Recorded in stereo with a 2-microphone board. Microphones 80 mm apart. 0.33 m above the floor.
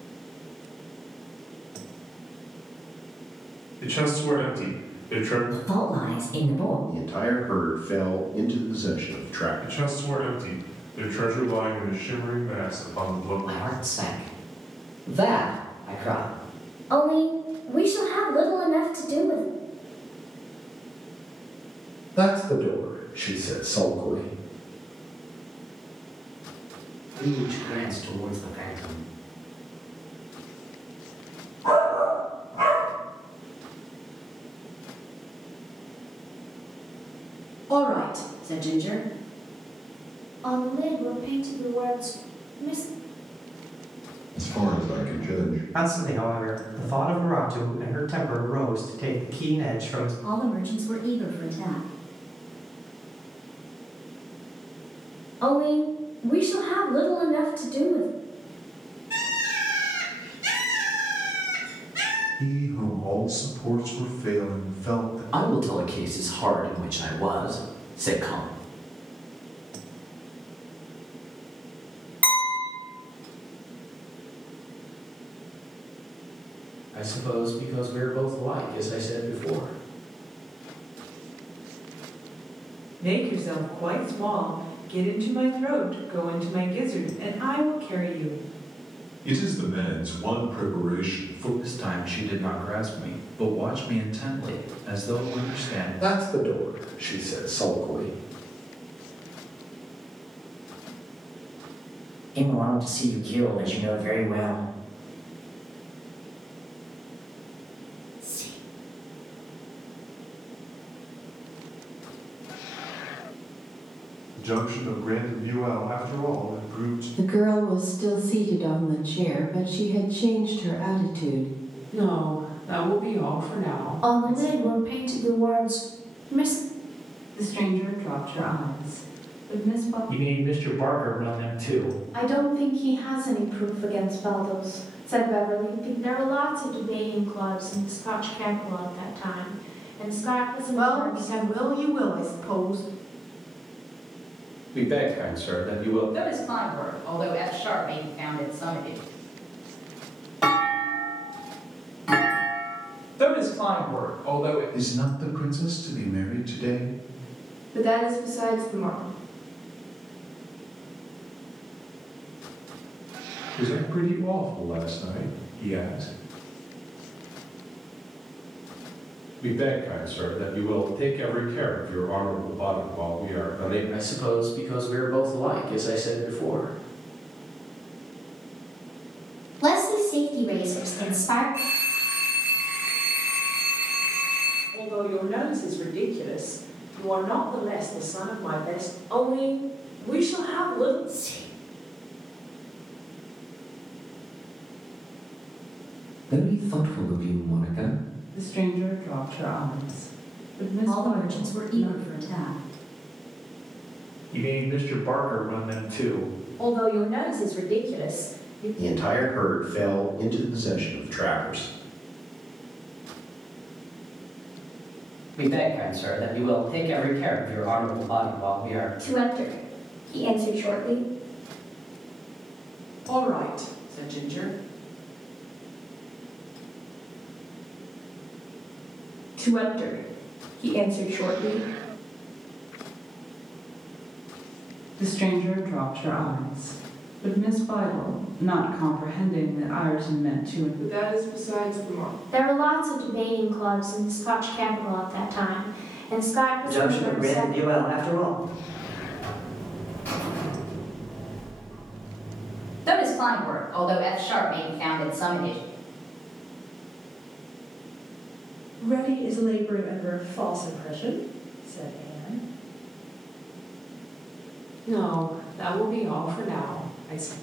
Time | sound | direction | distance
3.8 | a man speaking | 30° left (ahead or behind) | 1.4 m
5.5 | a woman speaking | 40° left (ahead or behind) | 1.9 m
6.9 | a man speaking | 25° left (ahead or behind) | 1.0 m
9.6 | a man speaking | 30° left (ahead or behind) | 1.7 m
13.4 | a man speaking | 25° right (ahead or behind) | 1.1 m
16.9 | a woman speaking | 25° left (ahead or behind) | 1.2 m
22.2 | a man speaking | 20° left (ahead or behind) | 1.3 m
27.2 | a man speaking | 10° right (ahead or behind) | 1.0 m
31.6 | a shout | 40° left (ahead or behind) | 1.9 m
37.7 | a woman speaking | 45° left (ahead or behind) | 1.7 m
40.4 | a woman speaking | 20° right (ahead or behind) | 1.6 m
44.4 | a man speaking | centre (ahead or behind) | 0.9 m
45.7 | a man speaking | 5° right (ahead or behind) | 1.7 m
50.2 | a woman speaking | 25° left (ahead or behind) | 0.8 m
55.4 | a woman speaking | 20° left (ahead or behind) | 0.8 m
59.1 | a bird | 35° right (ahead or behind) | 1.1 m
62.4 | a man speaking | 40° left (ahead or behind) | 1.4 m
65.3 | a man speaking | 15° right (ahead or behind) | 1.2 m
72.2 | a clink | 20° left (ahead or behind) | 1.3 m
76.9 | a man speaking | 15° left (ahead or behind) | 1.7 m
83.0 | a woman speaking | 20° right (ahead or behind) | 1.1 m
89.2 | a man speaking | 15° right (ahead or behind) | 0.9 m
91.6 | a man speaking | 5° right (ahead or behind) | 0.8 m
96.0 | a man speaking | 15° left (ahead or behind) | 1.1 m
102.3 | a man speaking | centre (ahead or behind) | 1.1 m
108.2 | whispering | 30° right (ahead or behind) | 1.3 m
114.4 | a man speaking | 30° right (ahead or behind) | 1.4 m
117.2 | a woman speaking | 20° left (ahead or behind) | 0.9 m
121.9 | a woman speaking | 35° left (ahead or behind) | 1.2 m
124.0 | a woman speaking | 20° right (ahead or behind) | 0.9 m
127.3 | a woman speaking | 30° left (ahead or behind) | 1.4 m
130.1 | a man speaking | 40° left (ahead or behind) | 2.0 m
132.1 | a woman speaking | 20° left (ahead or behind) | 1.7 m
136.0 | a woman speaking | 15° left (ahead or behind) | 1.3 m
140.8 | a woman speaking | 35° left (ahead or behind) | 1.9 m
144.7 | a man speaking | centre (ahead or behind) | 1.0 m
146.1 | a woman speaking | 10° left (ahead or behind) | 1.9 m
150.4 | a clunk | 5° left (ahead or behind) | 0.9 m
153.2 | a woman speaking | 30° left (ahead or behind) | 1.7 m
154.7 | a man speaking | 5° left (ahead or behind) | 0.9 m
157.7 | a woman speaking | 15° right (ahead or behind) | 1.4 m
163.6 | a man speaking | 10° left (ahead or behind) | 0.9 m
169.4 | a man speaking | 25° left (ahead or behind) | 1.9 m
173.9 | a man speaking | 10° left (ahead or behind) | 1.2 m
179.6 | a woman speaking | 50° left (ahead or behind) | 1.5 m
181.5 | a phone ringing | 30° right (ahead or behind) | 0.6 m
184.7 | a man speaking | 10° left (ahead or behind) | 1.4 m
189.1 | a woman speaking | 5° right (ahead or behind) | 1.0 m
191.1 | whispering | 5° right (ahead or behind) | 1.6 m
196.3 | a man speaking | 10° left (ahead or behind) | 1.1 m
198.3 | a woman speaking | 35° left (ahead or behind) | 1.1 m
200.9 | a woman speaking | 10° left (ahead or behind) | 0.8 m
204.3 | a man speaking | 25° left (ahead or behind) | 1.1 m
206.6 | a man speaking | 20° left (ahead or behind) | 1.7 m
208.8 | a man speaking | 25° left (ahead or behind) | 1.4 m
215.4 | a man speaking | 25° left (ahead or behind) | 1.8 m
219.0 | a woman speaking | centre (ahead or behind) | 1.4 m
223.1 | a woman speaking | 10° left (ahead or behind) | 1.1 m
229.4 | a woman speaking | 20° left (ahead or behind) | 1.0 m
235.0 | a woman speaking | 10° left (ahead or behind) | 1.1 m
240.8 | a woman speaking | 15° right (ahead or behind) | 1.2 m
242.3 | a woman speaking | 30° right (ahead or behind) | 1.4 m
246.7 | a man speaking | 25° right (ahead or behind) | 1.1 m
248.4 | a buzzer | 20° left (ahead or behind) | 1.5 m
252.9 | a woman speaking | 25° left (ahead or behind) | 1.2 m
258.8 | a woman speaking | 5° left (ahead or behind) | 1.3 m
264.9 | a woman speaking | 10° left (ahead or behind) | 1.0 m